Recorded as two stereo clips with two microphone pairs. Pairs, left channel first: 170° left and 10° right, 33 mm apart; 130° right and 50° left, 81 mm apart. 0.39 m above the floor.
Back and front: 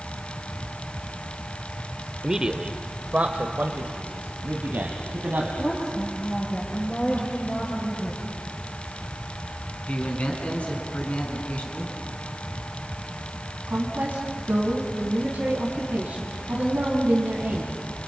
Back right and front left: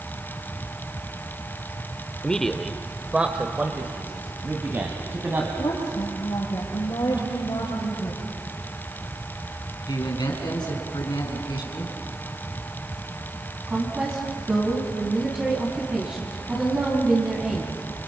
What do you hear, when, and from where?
2.2 s a man speaking: 60° right, 0.8 m; by 5.5 s 5° right, 2.5 m
5.6 s a woman speaking: 140° right, 7 m
9.9 s a man speaking: 145° right, 4 m
13.7 s a woman speaking: 15° right, 3.5 m